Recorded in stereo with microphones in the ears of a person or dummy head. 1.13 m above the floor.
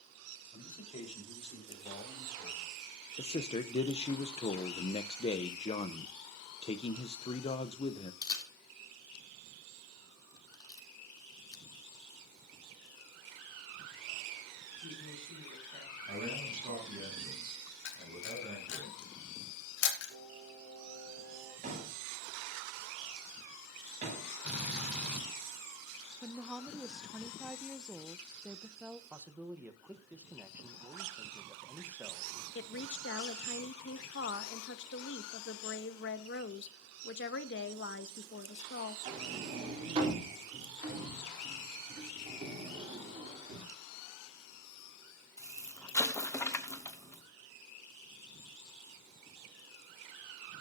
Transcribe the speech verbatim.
The sister did as she was told, and next day Johnny, taking his three dogs with him, I ran and stopped the engine, and without anchoring, when Muhammad was twenty-five years old, there befell the possibility of quick disconnection or rethinking of any spell. It reached down a tiny pink paw and touched the leaf of the brave red rose, which every day lies before the stall.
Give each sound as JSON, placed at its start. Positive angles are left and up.
{"t": 0.5, "sound": "a man speaking", "side_deg": 40, "distance_m": 3.5}
{"t": 3.2, "sound": "a man speaking", "side_deg": 30, "distance_m": 0.7}
{"t": 8.2, "sound": "a camera shutter", "side_deg": 25, "distance_m": 3.0}
{"t": 14.7, "sound": "a man speaking", "side_deg": -35, "distance_m": 10.0}
{"t": 16.1, "sound": "a man speaking", "side_deg": -45, "distance_m": 9.5}
{"t": 17.9, "sound": "a camera shutter", "side_deg": 70, "distance_m": 3.0}
{"t": 20.1, "sound": "singing", "side_deg": -40, "distance_m": 9.5}
{"t": 21.6, "sound": "a door slam", "side_deg": -40, "distance_m": 7.0}
{"t": 24.4, "sound": "a drill", "side_deg": -10, "distance_m": 4.0}
{"t": 26.2, "sound": "a woman speaking", "side_deg": -5, "distance_m": 0.6}
{"t": 29.1, "sound": "a man speaking", "side_deg": -15, "distance_m": 1.0}
{"t": 32.5, "sound": "a woman speaking", "side_deg": 55, "distance_m": 1.1}
{"t": 39.0, "sound": "a sliding door", "side_deg": -30, "distance_m": 3.0}
{"t": 45.4, "sound": "an explosion", "side_deg": 15, "distance_m": 1.1}